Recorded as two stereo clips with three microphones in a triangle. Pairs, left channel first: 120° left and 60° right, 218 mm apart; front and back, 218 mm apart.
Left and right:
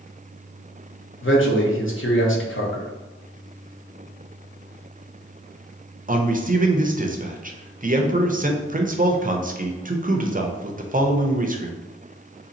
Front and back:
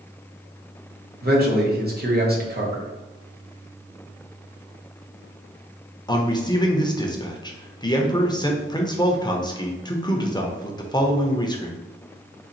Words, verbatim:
Eventually, his curiosity conquered. On receiving this dispatch, the Emperor sent Prince Volkonsky to Kutuzov with the following rescript.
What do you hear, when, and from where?
1.2 s a man speaking: 140° left, 1.0 m
6.1 s a man speaking: 55° right, 0.5 m